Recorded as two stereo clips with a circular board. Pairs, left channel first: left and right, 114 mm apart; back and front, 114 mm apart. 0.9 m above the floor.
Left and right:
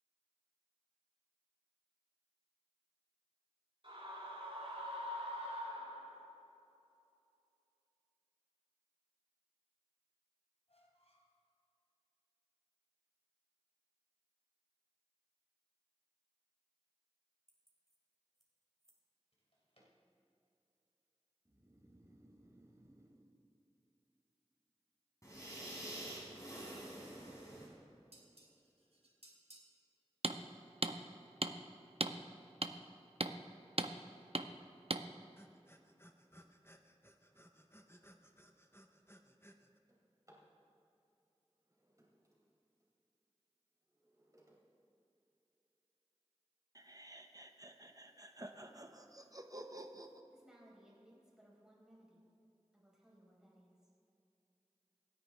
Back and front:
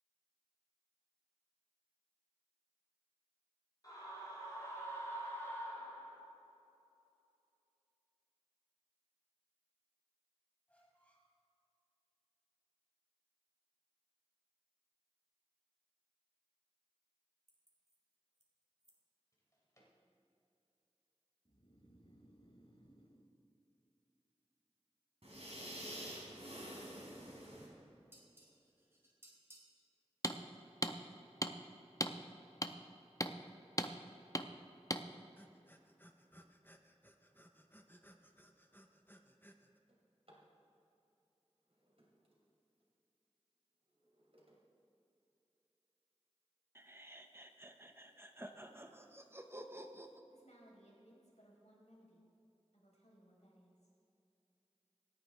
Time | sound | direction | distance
3.8 | a scream | 125° right | 4.5 m
10.7 | a squeak | 105° left | 1.8 m
17.5 | keys jangling | 5° left | 2.5 m
19.3 | a drawer | 120° left | 2.5 m
21.4 | snoring | 150° right | 1.2 m
25.2 | breathing | 30° left | 3.5 m
28.1 | dishes clattering | 70° right | 3 m
30.2 | hammering | 120° right | 0.5 m
35.4 | breathing | 130° left | 0.7 m
39.9 | a drawer | 30° right | 3 m
46.8 | laughter | 55° right | 0.8 m
50.3 | a woman speaking | 175° right | 4 m